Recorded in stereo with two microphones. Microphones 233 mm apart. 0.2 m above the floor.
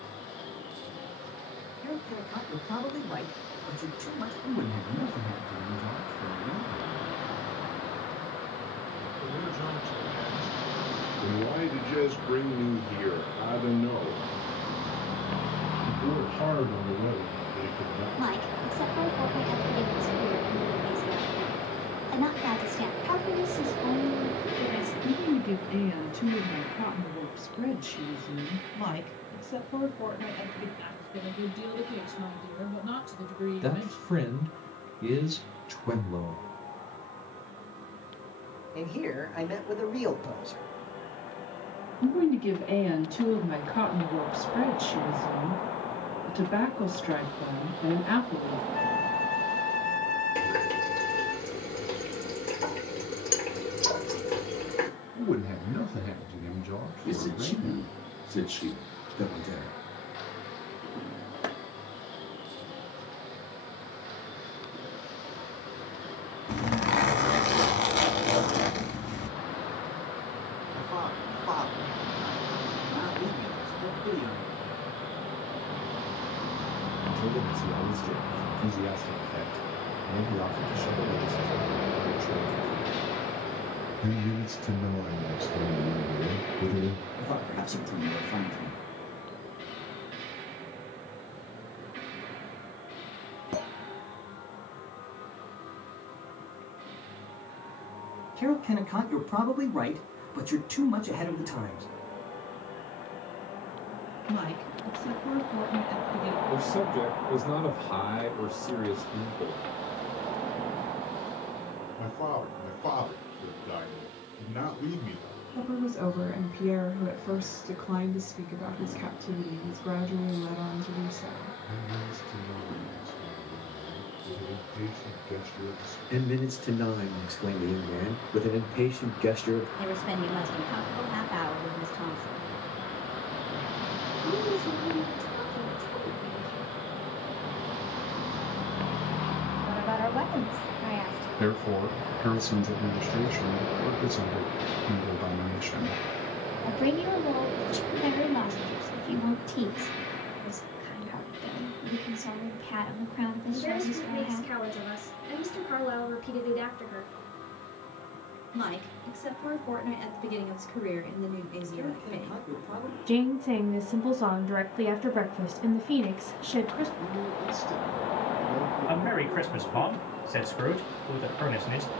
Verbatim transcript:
Your pet you're probably right, but you're too much. You wouldn't have nothing happen to you, John. For you. Hello, John, said Jazz. And why did Jazz bring me here? I don't know. He worked hard on the road, but he could not. Mike, except for what we have to give its spirit and the basic outcome. I'm not proud to stand. Happiness is only goodness. Even to give Anne two of my cotton work spreads she was in. Mike, except for a fortnight at the beginning, I've been a good deal to cakes, my dear, but not to the degree you mentioned. That friend is Twemlow. And here I met with a real poser. I'm going to give Anne two of my cotton work spreads she was in, a tobacco stripe one and an apple one. You wouldn't have nothing happen to him, George. Is it she? Said she. That one there. My father, my father, he cried. Do not leave me thus. Have pity on me. He told him as he always did, with enthusiastic effect, and then he offered to shove away his tobacco pipe and try to think. Ten minutes to nine, Miss Helene, dear. Italy? I thought perhaps you would tell me where to find him. Carol Kennicott, you're probably right, but you're too much ahead of the times. Mike, except for a fortnight at the beginning. Their subject was not of high or serious import. My father, my father, said Diane, did not leave me though. Supper was over, and Pierre, who at first declined to speak about his captivity, was gradually led on to do so. Ten minutes to nine, exclaimed the young man, with an impatient gesture of despair. Ten minutes to nine, exclaimed the young man, with an impatient gesture of... They were spending a most uncomfortable half hour with Miss Thompson. I was not even talking at all, thank you. What about our weapons? I asked. Therefore, Harrison's administration represented Anglo-domination. I'll bring you a roll of chickenberry lozenges if you won't tease. Whispered kind-hearted Billy, with a consoling pat on the crown of his shoulders. Embarrassment makes cowards of us, and Mister Carlyle repeated it after her. Mike, except for a fortnight at the beginning of his career in the New Asiatic fame. Jane sang this simple song directly after breakfast, and the Phoenix shed Christmas. In an instant. A Merry Christmas, Bob, said Scrooge, with an earnestness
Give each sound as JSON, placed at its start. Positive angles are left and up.
{"t": 1.8, "sound": "a man speaking", "side_deg": 5, "distance_m": 2.0}
{"t": 4.4, "sound": "a man speaking", "side_deg": -15, "distance_m": 2.0}
{"t": 9.2, "sound": "a man speaking", "side_deg": 15, "distance_m": 1.9}
{"t": 11.2, "sound": "a man speaking", "side_deg": 50, "distance_m": 1.8}
{"t": 15.8, "sound": "a man speaking", "side_deg": 40, "distance_m": 2.5}
{"t": 18.2, "sound": "a woman speaking", "side_deg": -25, "distance_m": 1.8}
{"t": 23.0, "sound": "a woman speaking", "side_deg": 25, "distance_m": 2.5}
{"t": 25.0, "sound": "a woman speaking", "side_deg": 35, "distance_m": 1.7}
{"t": 28.8, "sound": "a woman speaking", "side_deg": 30, "distance_m": 1.3}
{"t": 30.8, "sound": "a woman speaking", "side_deg": -50, "distance_m": 1.7}
{"t": 33.6, "sound": "a man speaking", "side_deg": 0, "distance_m": 1.1}
{"t": 38.7, "sound": "a man speaking", "side_deg": 5, "distance_m": 1.0}
{"t": 42.0, "sound": "a woman speaking", "side_deg": 50, "distance_m": 1.9}
{"t": 48.7, "sound": "a flute", "side_deg": 40, "distance_m": 2.5}
{"t": 50.4, "sound": "a running tap", "side_deg": 35, "distance_m": 2.0}
{"t": 55.1, "sound": "a man speaking", "side_deg": 55, "distance_m": 2.0}
{"t": 57.1, "sound": "a man speaking", "side_deg": 30, "distance_m": 2.5}
{"t": 61.4, "sound": "a clap", "side_deg": -20, "distance_m": 0.8}
{"t": 66.5, "sound": "a zipper", "side_deg": 50, "distance_m": 0.7}
{"t": 70.7, "sound": "a man speaking", "side_deg": -20, "distance_m": 1.5}
{"t": 77.1, "sound": "a man speaking", "side_deg": 5, "distance_m": 1.5}
{"t": 84.0, "sound": "a man speaking", "side_deg": 50, "distance_m": 2.0}
{"t": 87.2, "sound": "a man speaking", "side_deg": 35, "distance_m": 1.9}
{"t": 93.5, "sound": "a clink", "side_deg": -30, "distance_m": 1.3}
{"t": 98.4, "sound": "a man speaking", "side_deg": -10, "distance_m": 1.9}
{"t": 104.3, "sound": "a woman speaking", "side_deg": 45, "distance_m": 2.5}
{"t": 106.5, "sound": "a man speaking", "side_deg": 15, "distance_m": 1.4}
{"t": 112.0, "sound": "a man speaking", "side_deg": 45, "distance_m": 2.0}
{"t": 115.5, "sound": "a woman speaking", "side_deg": -10, "distance_m": 2.0}
{"t": 121.7, "sound": "a man speaking", "side_deg": 35, "distance_m": 2.5}
{"t": 126.1, "sound": "a man speaking", "side_deg": 45, "distance_m": 1.7}
{"t": 129.8, "sound": "a woman speaking", "side_deg": -10, "distance_m": 1.3}
{"t": 134.2, "sound": "a woman speaking", "side_deg": 30, "distance_m": 2.5}
{"t": 139.6, "sound": "a woman speaking", "side_deg": -10, "distance_m": 1.0}
{"t": 141.4, "sound": "a man speaking", "side_deg": -5, "distance_m": 1.3}
{"t": 146.6, "sound": "a woman speaking", "side_deg": 30, "distance_m": 1.6}
{"t": 153.5, "sound": "a woman speaking", "side_deg": 35, "distance_m": 3.0}
{"t": 158.5, "sound": "a woman speaking", "side_deg": 55, "distance_m": 1.6}
{"t": 161.7, "sound": "a man speaking", "side_deg": -30, "distance_m": 1.8}
{"t": 163.1, "sound": "a woman speaking", "side_deg": -30, "distance_m": 1.2}
{"t": 167.0, "sound": "a man speaking", "side_deg": -15, "distance_m": 1.0}
{"t": 168.9, "sound": "a man speaking", "side_deg": 15, "distance_m": 1.2}